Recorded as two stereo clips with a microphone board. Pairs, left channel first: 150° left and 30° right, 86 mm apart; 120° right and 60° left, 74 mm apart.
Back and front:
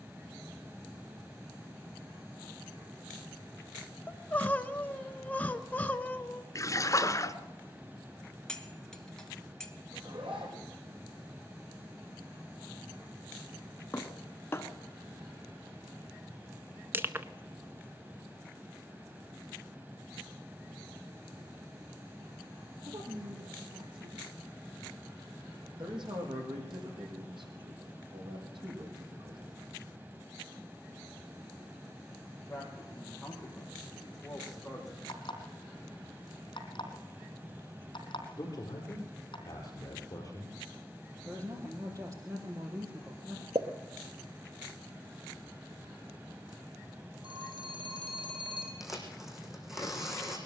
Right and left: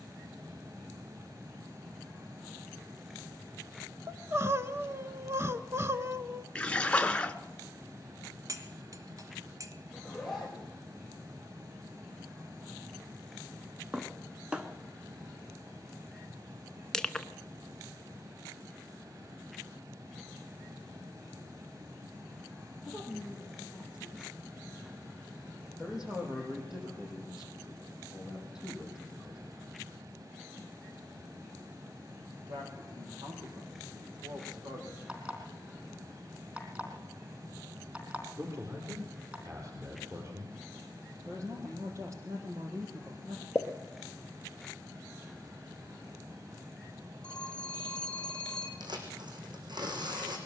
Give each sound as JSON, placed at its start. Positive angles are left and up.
{"t": 4.1, "sound": "crying", "azimuth_deg": 90, "distance_m": 0.7}
{"t": 6.5, "sound": "a splash", "azimuth_deg": 175, "distance_m": 0.9}
{"t": 8.5, "sound": "cutlery clinking", "azimuth_deg": 70, "distance_m": 1.3}
{"t": 9.9, "sound": "a zipper", "azimuth_deg": -25, "distance_m": 6.0}
{"t": 13.9, "sound": "dishes clattering", "azimuth_deg": 120, "distance_m": 1.1}
{"t": 16.9, "sound": "crushing", "azimuth_deg": -50, "distance_m": 0.8}
{"t": 22.9, "sound": "a woman speaking", "azimuth_deg": -20, "distance_m": 5.0}
{"t": 25.8, "sound": "a man speaking", "azimuth_deg": -20, "distance_m": 5.5}
{"t": 32.3, "sound": "a man speaking", "azimuth_deg": 60, "distance_m": 6.0}
{"t": 35.1, "sound": "an alarm clock", "azimuth_deg": 130, "distance_m": 3.5}
{"t": 38.4, "sound": "a man speaking", "azimuth_deg": 105, "distance_m": 4.5}
{"t": 41.2, "sound": "a man speaking", "azimuth_deg": 15, "distance_m": 4.5}
{"t": 43.5, "sound": "a pop", "azimuth_deg": -45, "distance_m": 1.5}
{"t": 47.2, "sound": "a phone ringing", "azimuth_deg": -45, "distance_m": 3.5}
{"t": 48.8, "sound": "tearing paper", "azimuth_deg": 55, "distance_m": 3.5}